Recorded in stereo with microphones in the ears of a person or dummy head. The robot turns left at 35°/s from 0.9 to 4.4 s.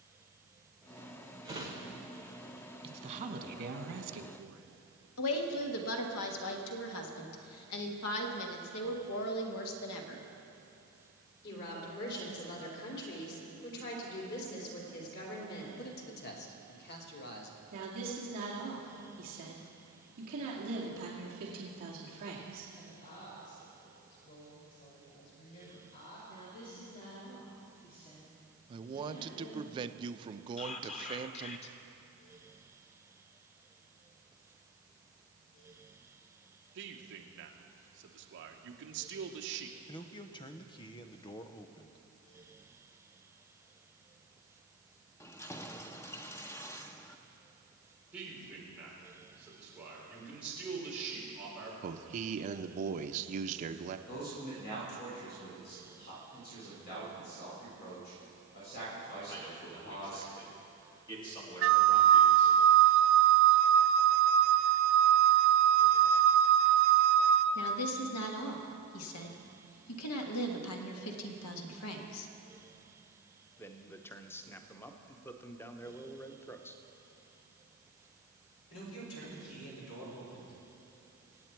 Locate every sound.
1.4 s a drawer: 20° right (ahead or behind), 1.3 m; by 1.9 s 10° right (ahead or behind), 1.3 m
2.8 s a woman speaking: 30° right, 1.4 m; by 4.6 s 85° right, 1.4 m
5.2 s a woman speaking: 80° left, 1.7 m
11.4 s a woman speaking: 60° left (ahead or behind), 3.5 m
15.8 s a man speaking: 55° left (ahead or behind), 1.6 m
17.7 s a woman speaking: 45° right (ahead or behind), 2.5 m
22.8 s a woman speaking: 65° left (ahead or behind), 6 m
26.3 s a woman speaking: 45° left (ahead or behind), 2.5 m
28.7 s a man speaking: 25° right (ahead or behind), 0.5 m
30.6 s whispering: 35° left (ahead or behind), 1.4 m
36.8 s a man speaking: 60° right (ahead or behind), 1.3 m
39.9 s a man speaking: 25° left (ahead or behind), 0.8 m
45.2 s keys jangling: 15° left (ahead or behind), 0.7 m
48.1 s a man speaking: 5° right (ahead or behind), 4 m
51.8 s a man speaking: 40° right (ahead or behind), 0.6 m
54.1 s a man speaking: 50° left (ahead or behind), 3.5 m
59.3 s a man speaking: 25° left (ahead or behind), 2.5 m
61.6 s a flute: 65° right (ahead or behind), 0.7 m
67.5 s a woman speaking: 85° left, 1.7 m
73.6 s a man speaking: 10° left (ahead or behind), 0.8 m
78.7 s a man speaking: 75° left (ahead or behind), 4.5 m